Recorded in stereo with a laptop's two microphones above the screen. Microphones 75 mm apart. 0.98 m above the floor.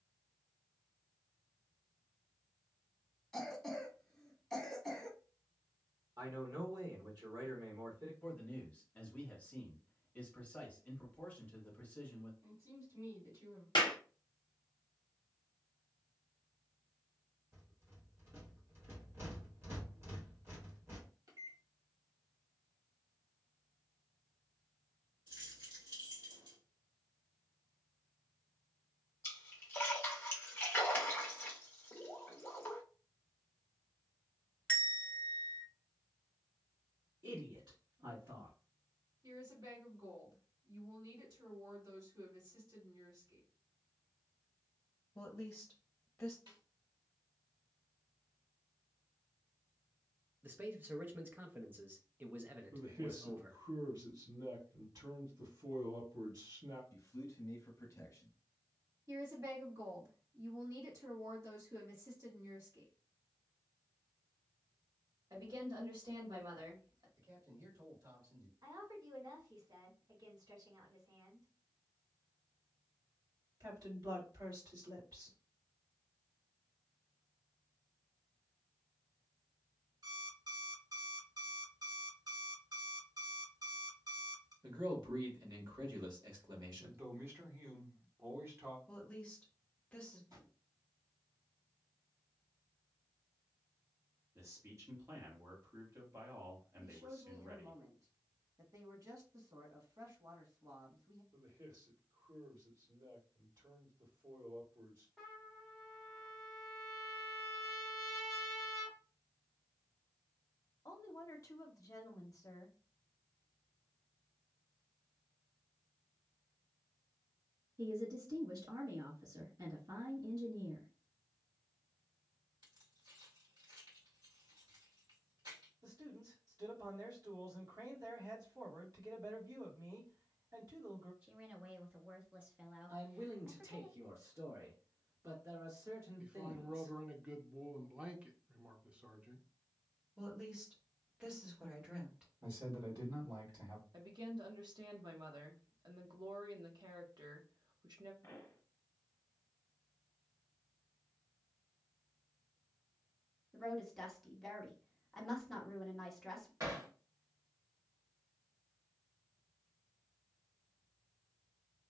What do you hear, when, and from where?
3.3 s a cough: 5° left (ahead or behind), 0.8 m
6.2 s a man speaking: 60° right (ahead or behind), 1.2 m
8.2 s a man speaking: 20° left (ahead or behind), 1.0 m
12.4 s a woman speaking: 60° right (ahead or behind), 2 m
13.8 s a clap: 85° left, 0.6 m
17.5 s a rattle: 35° right (ahead or behind), 1.2 m
21.3 s a microwave: 65° right (ahead or behind), 1.3 m
25.3 s keys jangling: 80° right, 1.5 m
29.2 s a splash: 30° left (ahead or behind), 0.7 m
34.7 s a bell: 15° left (ahead or behind), 0.5 m
37.2 s a man speaking: 65° right (ahead or behind), 1.4 m
39.2 s a woman speaking: 65° right (ahead or behind), 2 m
45.1 s a woman speaking: 35° left (ahead or behind), 0.8 m
46.5 s a snare drum: 65° right (ahead or behind), 1.9 m
50.4 s a man speaking: 25° right (ahead or behind), 0.5 m
52.7 s a man speaking: 60° right (ahead or behind), 2 m
56.9 s a man speaking: 45° left (ahead or behind), 1.0 m
59.1 s a woman speaking: 50° right (ahead or behind), 1.6 m
65.3 s a woman speaking: 65° right (ahead or behind), 1.6 m
67.2 s a man speaking: 60° right (ahead or behind), 1.9 m
68.6 s a woman speaking: 75° right (ahead or behind), 1.7 m
73.6 s a woman speaking: 70° right (ahead or behind), 1.9 m
80.0 s an alarm clock: 70° right (ahead or behind), 1.8 m
84.6 s a man speaking: 80° right, 1.3 m
86.8 s a man speaking: 35° right (ahead or behind), 0.9 m
88.9 s a woman speaking: 15° left (ahead or behind), 1.0 m
90.3 s a drawer: 65° right (ahead or behind), 2 m
94.3 s a man speaking: 40° right (ahead or behind), 1.1 m
96.8 s a man speaking: 50° right (ahead or behind), 1.2 m
101.3 s a man speaking: 65° right (ahead or behind), 1.8 m
105.2 s a trumpet: centre (ahead or behind), 0.8 m
110.8 s a woman speaking: 50° left (ahead or behind), 0.7 m
117.8 s a woman speaking: 60° right (ahead or behind), 1.4 m
122.6 s keys jangling: 85° right, 1.7 m
125.8 s a man speaking: 55° right (ahead or behind), 1.4 m
131.2 s a woman speaking: 15° right (ahead or behind), 0.7 m
132.9 s a man speaking: 35° right (ahead or behind), 1.2 m
136.2 s a man speaking: 15° right (ahead or behind), 0.5 m
140.2 s a woman speaking: 15° right (ahead or behind), 1.1 m
142.4 s a man speaking: 60° right (ahead or behind), 1.3 m
143.9 s a woman speaking: 70° right (ahead or behind), 0.7 m
148.2 s a pop: 45° left (ahead or behind), 0.8 m
153.5 s a woman speaking: centre (ahead or behind), 0.8 m
156.6 s hammering: 50° right (ahead or behind), 1.2 m